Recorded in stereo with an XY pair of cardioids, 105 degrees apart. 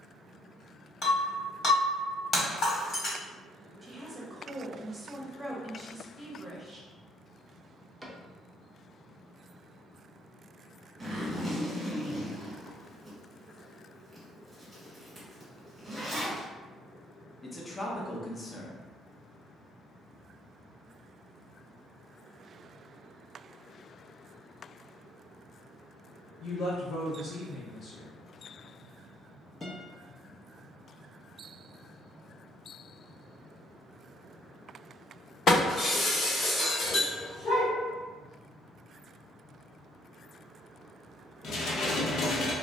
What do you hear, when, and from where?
1.0 s breaking glass: 50° left, 1.5 m
3.8 s a woman speaking: 25° right, 0.9 m
8.0 s a cupboard door: 10° right, 0.7 m
11.0 s a zipper: 20° right, 1.3 m
17.4 s a man speaking: 15° left, 0.7 m
26.4 s a woman speaking: 55° left, 0.7 m
29.6 s a guitar: 25° left, 0.7 m
35.5 s breaking glass: 55° left, 1.4 m
41.4 s dishes clattering: 65° left, 0.8 m